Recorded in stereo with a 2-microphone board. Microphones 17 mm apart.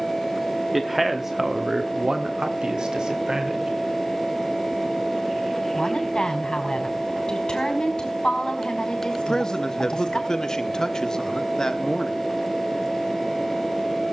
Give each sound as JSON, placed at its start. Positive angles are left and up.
{"t": 0.7, "sound": "a man speaking", "side_deg": -5, "distance_m": 0.9}
{"t": 5.7, "sound": "a woman speaking", "side_deg": 50, "distance_m": 4.5}
{"t": 9.2, "sound": "a man speaking", "side_deg": 40, "distance_m": 1.2}